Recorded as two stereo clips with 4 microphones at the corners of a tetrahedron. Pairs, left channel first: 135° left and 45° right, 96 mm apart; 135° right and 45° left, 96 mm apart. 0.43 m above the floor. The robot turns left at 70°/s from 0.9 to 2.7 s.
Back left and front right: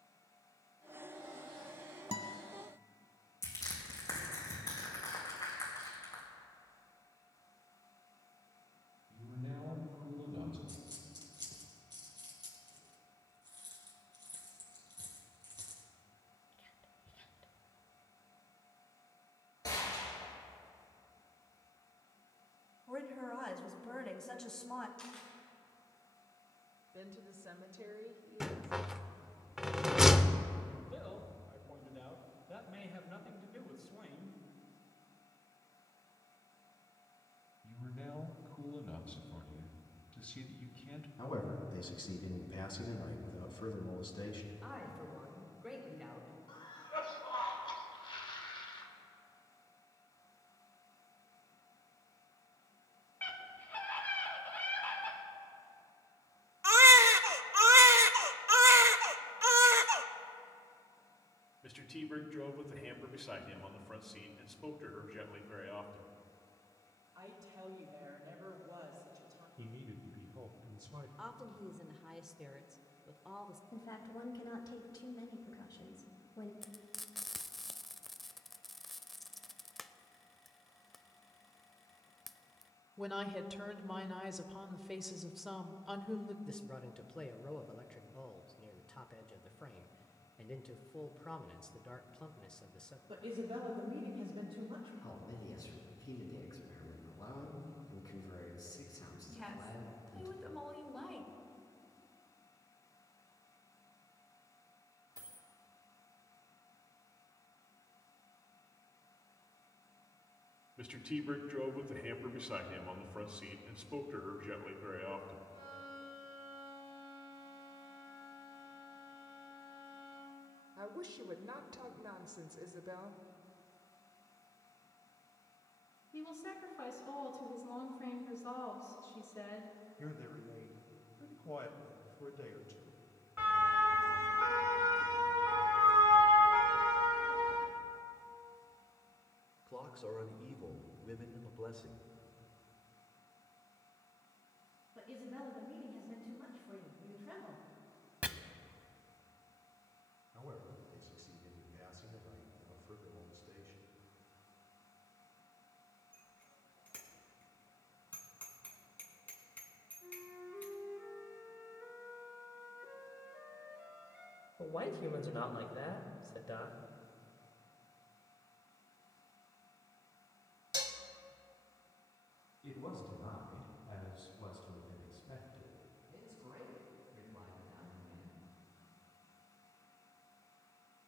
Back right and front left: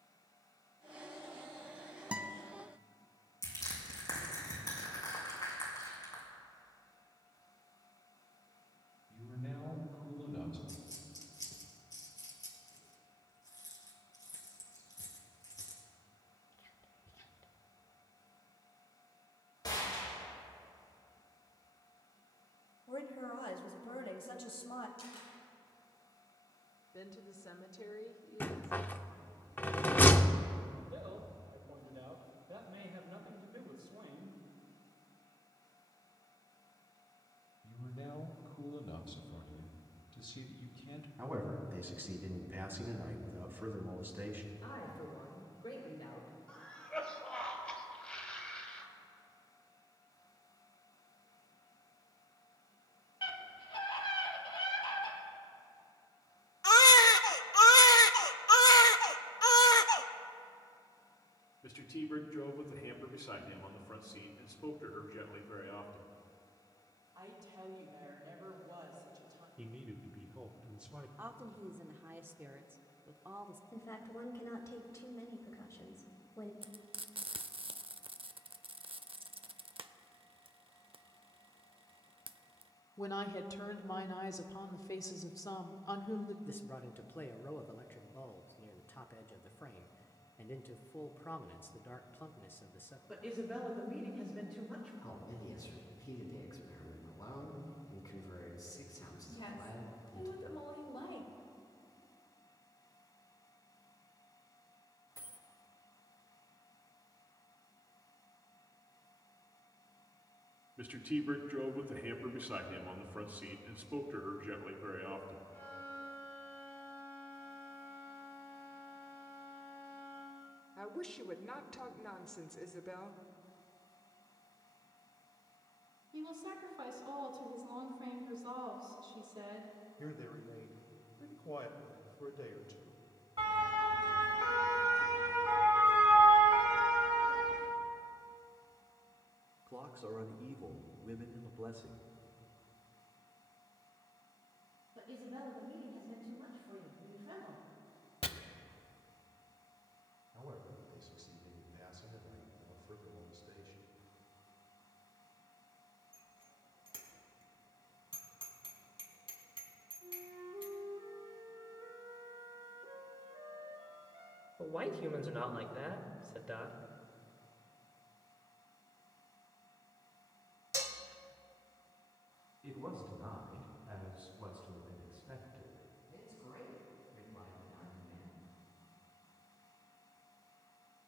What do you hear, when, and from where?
2.1 s a guitar: 120° left, 0.9 m; by 2.4 s 100° left, 0.9 m
3.4 s crushing: straight behind, 5 m
9.1 s a man speaking: 60° right, 6 m
10.7 s a dropped coin: 85° right, 3 m
16.5 s whispering: 165° right, 1.2 m
19.6 s a gunshot: straight behind, 4.5 m
22.9 s a woman speaking: 140° right, 1.9 m
25.0 s a camera shutter: 145° right, 5.5 m
26.9 s a woman speaking: 95° right, 1.0 m
28.4 s a rattle: 120° right, 0.6 m
30.9 s a man speaking: 50° left, 2.0 m
37.6 s a man speaking: 150° right, 1.9 m
41.2 s a man speaking: 110° left, 2.5 m
44.6 s a man speaking: 130° right, 2.5 m
46.5 s a cough: 145° left, 3.5 m
53.2 s a scream: 155° right, 3.5 m
56.6 s a baby crying: 95° right, 0.5 m
61.6 s a man speaking: 140° right, 1.7 m
67.2 s a woman speaking: 5° left, 3.5 m
69.6 s a man speaking: 30° right, 1.2 m
71.2 s a woman speaking: 30° left, 0.9 m
73.7 s a woman speaking: 175° left, 2 m
76.6 s frying: 45° left, 0.6 m
83.0 s a woman speaking: 130° right, 0.9 m
86.5 s a man speaking: 160° right, 0.9 m
93.1 s a woman speaking: 55° right, 4.5 m
95.0 s a man speaking: straight behind, 3.5 m
99.3 s a woman speaking: 140° right, 3 m
105.2 s a dropped coin: 5° right, 4 m
110.8 s a man speaking: 10° left, 1.4 m
115.5 s a violin: 155° left, 6 m
120.8 s a woman speaking: 55° right, 1.0 m
126.1 s a woman speaking: 80° left, 3.5 m
130.0 s a man speaking: 175° right, 1.7 m
133.4 s a siren: 25° left, 4 m; by 137.7 s 50° right, 5.5 m
139.7 s a man speaking: 70° left, 1.3 m
144.9 s a woman speaking: 40° left, 3.5 m
148.2 s chopping: 120° right, 0.8 m
150.3 s a man speaking: 10° left, 3 m
156.1 s a bicycle bell: 60° left, 2.5 m
160.0 s a flute: 35° left, 2.5 m
164.6 s a man speaking: 120° left, 1.7 m
170.7 s dishes clattering: 10° right, 1.2 m
172.6 s a man speaking: 120° left, 7 m
176.1 s a man speaking: 95° right, 4.5 m